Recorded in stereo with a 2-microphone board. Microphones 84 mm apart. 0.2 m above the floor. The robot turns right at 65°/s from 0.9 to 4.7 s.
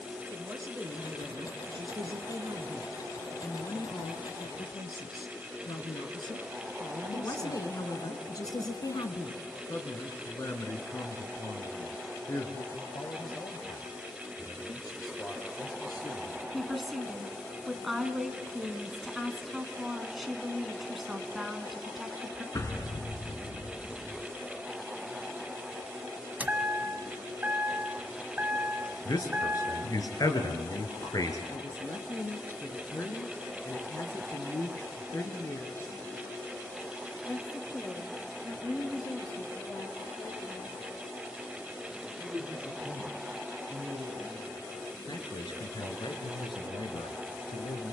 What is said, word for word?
The voice of the radio level is physically held in one and all fifty places, while the opposite The voice of the however, just as if we had been. Suddenly, calamity comes upon me. Here's what will follow his own path. He reached the spot just the city. He proceeded, with irate coolness, to ask how far she believed herself bound to protect her purpose. This person is evidently crazy. It is lucky enough to return, and it hasn't been moved for thirty years. That's the clear. The only resources are left. He was disappointed. Factories compelled right now as a labor to live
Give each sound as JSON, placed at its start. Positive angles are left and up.
{"t": 0.3, "sound": "a woman speaking", "azimuth_deg": -150, "distance_m": 2.5}
{"t": 7.1, "sound": "a woman speaking", "side_deg": 45, "distance_m": 2.0}
{"t": 9.7, "sound": "a man speaking", "side_deg": 35, "distance_m": 3.0}
{"t": 12.7, "sound": "a man speaking", "side_deg": 55, "distance_m": 4.0}
{"t": 16.5, "sound": "a woman speaking", "side_deg": -5, "distance_m": 2.5}
{"t": 22.6, "sound": "an explosion", "side_deg": 30, "distance_m": 2.5}
{"t": 26.4, "sound": "a chime", "side_deg": -20, "distance_m": 1.3}
{"t": 29.1, "sound": "a man speaking", "side_deg": 45, "distance_m": 3.5}
{"t": 31.5, "sound": "a woman speaking", "side_deg": 30, "distance_m": 3.0}
{"t": 37.3, "sound": "a woman speaking", "side_deg": 25, "distance_m": 4.5}
{"t": 42.2, "sound": "a man speaking", "side_deg": -10, "distance_m": 4.5}
{"t": 45.1, "sound": "a man speaking", "side_deg": 65, "distance_m": 3.0}